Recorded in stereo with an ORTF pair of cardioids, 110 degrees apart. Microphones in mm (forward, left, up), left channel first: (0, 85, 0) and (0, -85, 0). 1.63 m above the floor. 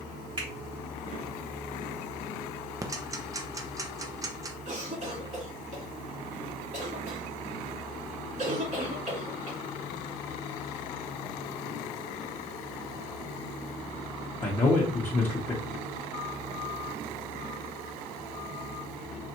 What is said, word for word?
I know it was Mister Pickford.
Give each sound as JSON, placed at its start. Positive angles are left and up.
{"t": 0.4, "sound": "a finger snap", "azimuth_deg": -25, "distance_m": 2.0}
{"t": 2.8, "sound": "ticking", "azimuth_deg": -20, "distance_m": 0.7}
{"t": 4.7, "sound": "a cough", "azimuth_deg": -40, "distance_m": 3.0}
{"t": 14.4, "sound": "a man speaking", "azimuth_deg": 10, "distance_m": 1.0}